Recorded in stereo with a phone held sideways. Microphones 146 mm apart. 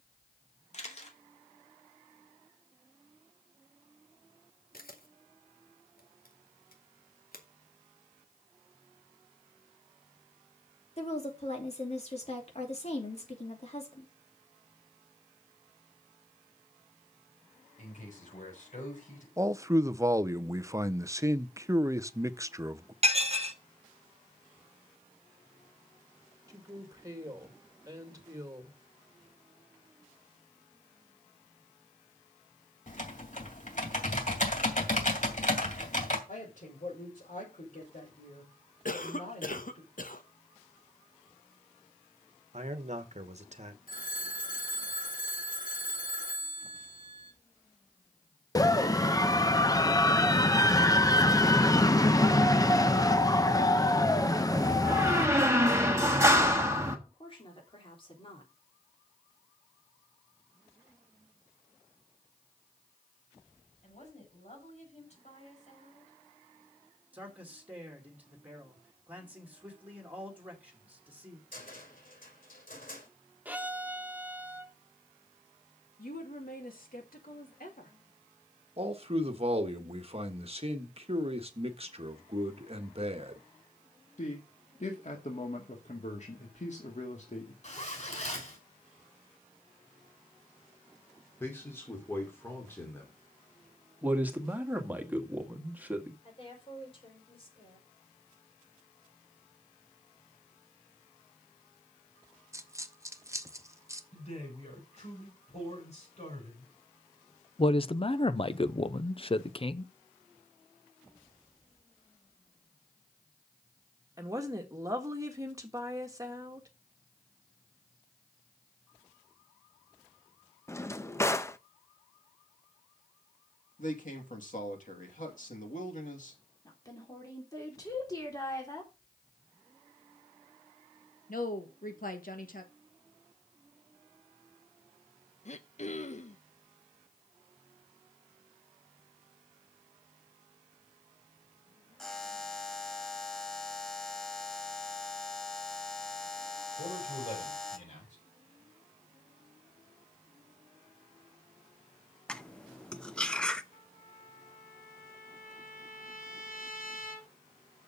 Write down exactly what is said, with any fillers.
The rules of politeness in this respect are the same in speaking of the husband. In cases where stove heat... All through the volume we find the same curious mixture of... To grow pale and ill. I had to take what roots I could get that year. Not Iron Knocker was attacked. Portion of it perhaps had not. And wasn't it lovely of him to buy us emerald? Zarka stared into the barrel, glancing swiftly in all directions to see. You would remain as skeptical as ever. All through the volume we find the same curious mixture of good and bad. See, if at the moment of conversion a piece of real estate faces with white frogs in them. What is the matter, my good woman? said he. I therefore return to the spare. Today we are truly poor and starving. What is the matter, my good woman? said the king. And wasn't it lovely of him to buy us out? They came from solitary huts in the wilderness. Not been hoarding food too, dear Diva? No, replied Johnny Chuck. Quarter to eleven, he announced.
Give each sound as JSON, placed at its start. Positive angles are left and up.
{"t": 0.7, "sound": "a camera shutter", "side_deg": 50, "distance_m": 2.0}
{"t": 4.7, "sound": "a camera shutter", "side_deg": 85, "distance_m": 2.0}
{"t": 11.0, "sound": "a woman speaking", "side_deg": 45, "distance_m": 3.0}
{"t": 17.8, "sound": "a man speaking", "side_deg": 55, "distance_m": 6.0}
{"t": 19.4, "sound": "a man speaking", "side_deg": -20, "distance_m": 0.6}
{"t": 23.0, "sound": "dishes clattering", "side_deg": -45, "distance_m": 0.8}
{"t": 26.5, "sound": "a woman speaking", "side_deg": -25, "distance_m": 2.0}
{"t": 32.9, "sound": "typing on a keyboard", "side_deg": 60, "distance_m": 2.5}
{"t": 36.3, "sound": "a woman speaking", "side_deg": 55, "distance_m": 5.5}
{"t": 38.9, "sound": "a cough", "side_deg": 65, "distance_m": 1.3}
{"t": 42.5, "sound": "a man speaking", "side_deg": -50, "distance_m": 1.3}
{"t": 43.9, "sound": "a phone ringing", "side_deg": 70, "distance_m": 2.0}
{"t": 48.5, "sound": "a scream", "side_deg": 25, "distance_m": 0.7}
{"t": 54.5, "sound": "a door slam", "side_deg": -20, "distance_m": 1.5}
{"t": 57.1, "sound": "a woman speaking", "side_deg": 35, "distance_m": 3.5}
{"t": 63.8, "sound": "a woman speaking", "side_deg": 50, "distance_m": 6.5}
{"t": 67.1, "sound": "a man speaking", "side_deg": -10, "distance_m": 2.5}
{"t": 71.5, "sound": "a cupboard door", "side_deg": 75, "distance_m": 5.0}
{"t": 73.5, "sound": "a violin", "side_deg": -10, "distance_m": 0.8}
{"t": 76.0, "sound": "a woman speaking", "side_deg": 75, "distance_m": 3.0}
{"t": 78.8, "sound": "a man speaking", "side_deg": -40, "distance_m": 1.3}
{"t": 84.2, "sound": "a man speaking", "side_deg": 55, "distance_m": 2.0}
{"t": 87.6, "sound": "a zipper", "side_deg": 55, "distance_m": 3.5}
{"t": 91.4, "sound": "a man speaking", "side_deg": 15, "distance_m": 3.5}
{"t": 94.0, "sound": "a man speaking", "side_deg": -10, "distance_m": 1.7}
{"t": 96.2, "sound": "a woman speaking", "side_deg": 40, "distance_m": 5.5}
{"t": 102.5, "sound": "a dropped coin", "side_deg": -20, "distance_m": 0.6}
{"t": 104.1, "sound": "a man speaking", "side_deg": 50, "distance_m": 6.5}
{"t": 107.6, "sound": "a man speaking", "side_deg": 40, "distance_m": 0.5}
{"t": 114.2, "sound": "a woman speaking", "side_deg": -20, "distance_m": 1.8}
{"t": 120.7, "sound": "a drawer", "side_deg": 20, "distance_m": 0.5}
{"t": 123.8, "sound": "a man speaking", "side_deg": 60, "distance_m": 2.5}
{"t": 126.7, "sound": "a woman speaking", "side_deg": 25, "distance_m": 3.5}
{"t": 131.3, "sound": "a woman speaking", "side_deg": 70, "distance_m": 1.7}
{"t": 135.4, "sound": "throat clearing", "side_deg": 50, "distance_m": 0.7}
{"t": 142.0, "sound": "a buzzer", "side_deg": 5, "distance_m": 1.1}
{"t": 146.8, "sound": "a man speaking", "side_deg": 60, "distance_m": 6.0}
{"t": 152.3, "sound": "cutlery clinking", "side_deg": 5, "distance_m": 0.6}
{"t": 153.7, "sound": "a trumpet", "side_deg": 75, "distance_m": 4.5}